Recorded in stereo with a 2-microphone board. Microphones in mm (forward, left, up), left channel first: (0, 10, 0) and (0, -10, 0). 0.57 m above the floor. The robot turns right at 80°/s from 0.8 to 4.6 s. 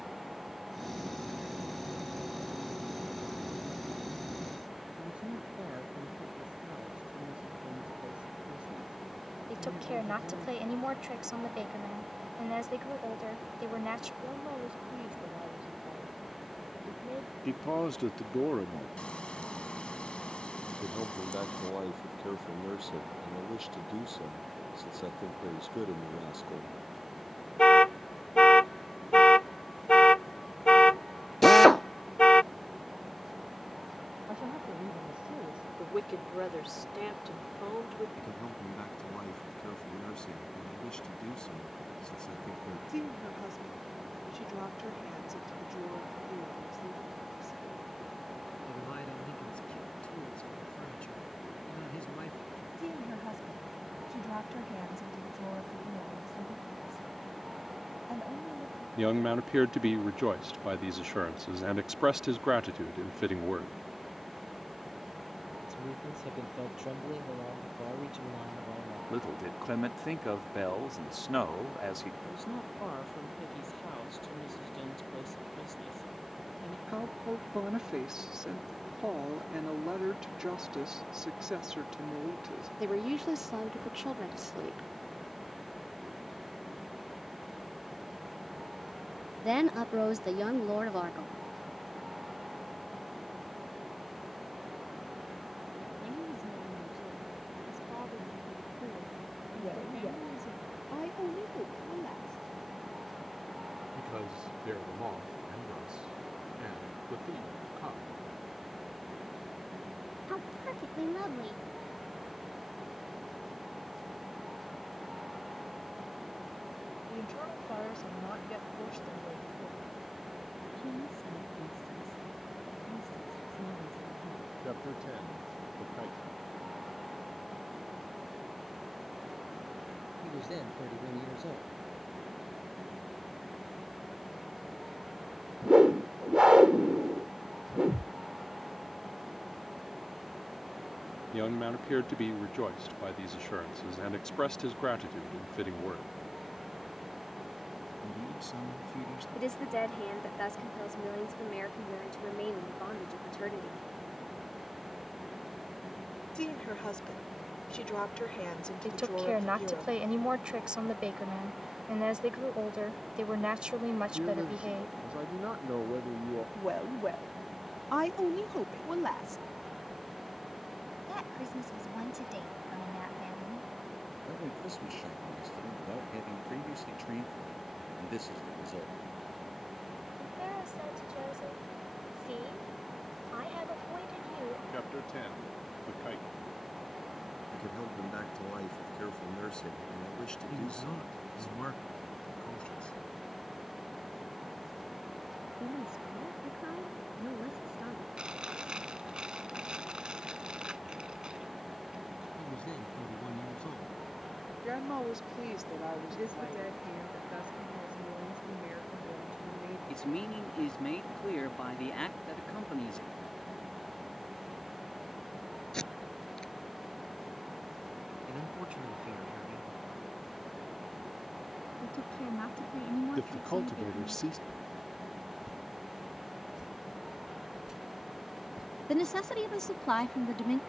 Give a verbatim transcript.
They took care not to play any more tricks on the Baker Man, and as they grew older, they were naturally almost pleased with all this. He paused at the door a moment. You could help him back to life with careful nursing, and I wish to do so, since I think there is good in the rascal. I shall have to leave him seriously. The wicked brother stamped and foamed with... You can help him back to life with careful nursing, and I wish to do so, since I think there... Seeing her husband, she dropped her hands into the drawer of the bureau as though to keep herself. They relied on Lincoln's kit and tools for their furniture, and on his wife to keep... Seeing her husband, she dropped her hands into the drawer of the bureau as though to keep herself, and only lifted... The young man appeared to be rejoiced by these assurances, and expressed his gratitude in fitting words. Its movements had been felt trembling along the far-reaching line of our line. Little did Clement think of bells and snow as he... It was not far from Peggy's house to Missus Dunn's place of business, and he... How Pope Boniface sent the Paul and a letter to Justice, successor to Melita's. They were usually sung to put children to sleep. Then uprose the young Lord of Arkle. When he was nine years old, his father became poor, and well, the families well. of... I only hope it will last. Because there the moth and rust, and the thief come. How perfectly lovely! The internal fires had not yet forced their way through. Kings had Constance, but Constance was not easily helped. Chapter ten. The Kite. He was then thirty-one years old. The young man appeared to be rejoiced by these assurances, and expressed his gratitude in fitting words. Indeed, some feeders... It is the dead hand that thus compels millions of American women to remain in the bondage of maternity. Seeing her husband, she dropped her hands into the drawer of the bureau. They took care not to play any more tricks on the Baker Man, and as they grew older, they were naturally much Dear better Lucy, behaved. As I do not know whether you are... Well, well. I only hope it will last. That Christmas was one to date for them in that family. I went Christmas shopping yesterday without having previously trained for it, and this is the result. And Pharaoh said to Joseph, See, I have appointed you... Chapter ten. The Kite. You could help him back to life with careful nursing, and I wish to he do so. He was not smart or cautious. In this school? I cried, no less astonished. He was then thirty-one years old. Grandma was pleased that I was It is invited. The dead hand that thus compels millions of American women to remain. Its meaning is made clear by the act that accompanies it. An unfortunate affair here amplified. They took care not to play any more if tricks the cultivator on the ceased. The necessity of a supply from the Dominican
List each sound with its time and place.
5.0 s a woman speaking: 85° right
9.5 s a woman speaking: 25° right (ahead or behind)
14.2 s a woman speaking: 75° right (ahead or behind)
17.4 s a man speaking: 20° left (ahead or behind)
19.0 s frying: 80° left
20.7 s a man speaking: 20° right (ahead or behind)
27.6 s an alarm: 55° left (ahead or behind)
31.4 s a drill: 10° left (ahead or behind)
34.3 s a woman speaking: 65° right (ahead or behind)
35.8 s a woman speaking: 5° right (ahead or behind)
38.2 s a man speaking: 40° left (ahead or behind)
42.9 s a woman speaking: 20° right (ahead or behind)
48.7 s a man speaking: 70° left (ahead or behind)
52.8 s a woman speaking: 15° right (ahead or behind)
59.0 s a man speaking: 25° right (ahead or behind)
65.6 s a man speaking: 35° right (ahead or behind)
69.1 s a man speaking: 10° right (ahead or behind)
72.2 s a woman speaking: 5° left (ahead or behind)
76.9 s a woman speaking: 35° right (ahead or behind)
82.8 s a woman speaking: 15° right (ahead or behind)
89.4 s a woman speaking: 20° right (ahead or behind)
96.0 s a woman speaking: 20° right (ahead or behind)
99.5 s a woman speaking: 35° left (ahead or behind)
103.9 s a man speaking: 55° right (ahead or behind)
110.3 s a woman speaking: 20° right (ahead or behind)
117.1 s a woman speaking: 35° left (ahead or behind)
120.8 s a woman speaking: 15° left (ahead or behind)
124.6 s a man speaking: 45° right (ahead or behind)
130.2 s a man speaking: 10° right (ahead or behind)
135.6 s a whoosh: 50° right (ahead or behind)
141.3 s a man speaking: 25° left (ahead or behind)
148.0 s a man speaking: centre (ahead or behind)
149.3 s a woman speaking: 35° left (ahead or behind)
156.3 s a woman speaking: 50° left (ahead or behind)
158.8 s a woman speaking: 55° right (ahead or behind)
164.1 s a man speaking: 75° right (ahead or behind)
166.6 s a woman speaking: 5° left (ahead or behind)
171.1 s a woman speaking: 10° right (ahead or behind)
174.2 s a man speaking: 15° right (ahead or behind)
180.2 s a woman speaking: 45° right (ahead or behind)
184.7 s a man speaking: 35° left (ahead or behind)
187.5 s a man speaking: 45° left (ahead or behind)
190.5 s a man speaking: 70° left (ahead or behind)
195.6 s a woman speaking: 40° right (ahead or behind)
198.2 s chewing: 55° right (ahead or behind)
202.4 s a man speaking: 75° left (ahead or behind)
204.6 s a woman speaking: 30° right (ahead or behind)
206.1 s a woman speaking: 80° right
209.9 s a man speaking: 40° left (ahead or behind)
215.7 s tape being pulled: 35° left (ahead or behind)
218.2 s a man speaking: 70° right (ahead or behind)
221.8 s a woman speaking: 70° left (ahead or behind)
223.2 s a man speaking: 20° left (ahead or behind)
224.5 s a whoosh: 40° right (ahead or behind)
228.9 s a woman speaking: 25° left (ahead or behind)